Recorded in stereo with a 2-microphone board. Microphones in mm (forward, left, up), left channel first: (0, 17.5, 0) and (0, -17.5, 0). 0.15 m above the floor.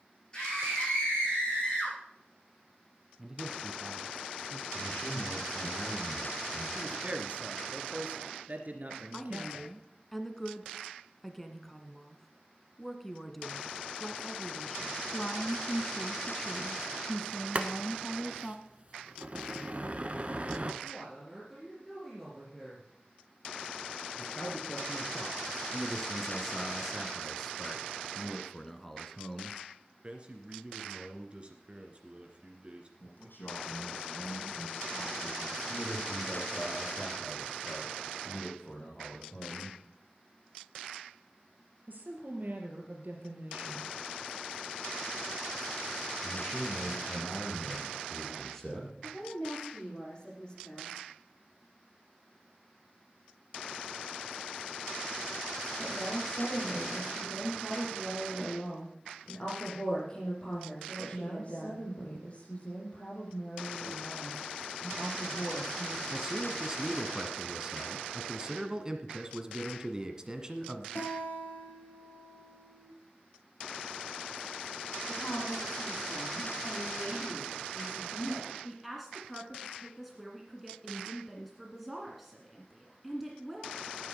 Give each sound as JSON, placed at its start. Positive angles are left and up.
{"t": 0.3, "sound": "a scream", "side_deg": 25, "distance_m": 7.0}
{"t": 3.2, "sound": "a man speaking", "side_deg": -15, "distance_m": 1.2}
{"t": 4.7, "sound": "a man speaking", "side_deg": 60, "distance_m": 4.0}
{"t": 6.8, "sound": "a man speaking", "side_deg": -45, "distance_m": 2.5}
{"t": 9.1, "sound": "a woman speaking", "side_deg": 5, "distance_m": 1.4}
{"t": 15.1, "sound": "a woman speaking", "side_deg": 20, "distance_m": 1.1}
{"t": 17.6, "sound": "boiling", "side_deg": -40, "distance_m": 1.0}
{"t": 20.8, "sound": "a woman speaking", "side_deg": 5, "distance_m": 3.0}
{"t": 24.2, "sound": "a man speaking", "side_deg": 30, "distance_m": 2.5}
{"t": 25.7, "sound": "a man speaking", "side_deg": 10, "distance_m": 1.3}
{"t": 30.0, "sound": "a man speaking", "side_deg": -35, "distance_m": 2.0}
{"t": 33.0, "sound": "a man speaking", "side_deg": 75, "distance_m": 7.5}
{"t": 35.7, "sound": "a man speaking", "side_deg": 45, "distance_m": 4.0}
{"t": 41.9, "sound": "a woman speaking", "side_deg": -55, "distance_m": 3.5}
{"t": 46.2, "sound": "a man speaking", "side_deg": 10, "distance_m": 4.5}
{"t": 49.0, "sound": "a woman speaking", "side_deg": 30, "distance_m": 8.5}
{"t": 55.8, "sound": "a woman speaking", "side_deg": 25, "distance_m": 6.5}
{"t": 61.0, "sound": "a woman speaking", "side_deg": 40, "distance_m": 5.0}
{"t": 66.1, "sound": "a man speaking", "side_deg": -20, "distance_m": 1.4}
{"t": 71.0, "sound": "a guitar", "side_deg": 70, "distance_m": 6.0}
{"t": 75.1, "sound": "a woman speaking", "side_deg": 80, "distance_m": 7.5}
{"t": 78.7, "sound": "a woman speaking", "side_deg": 0, "distance_m": 1.7}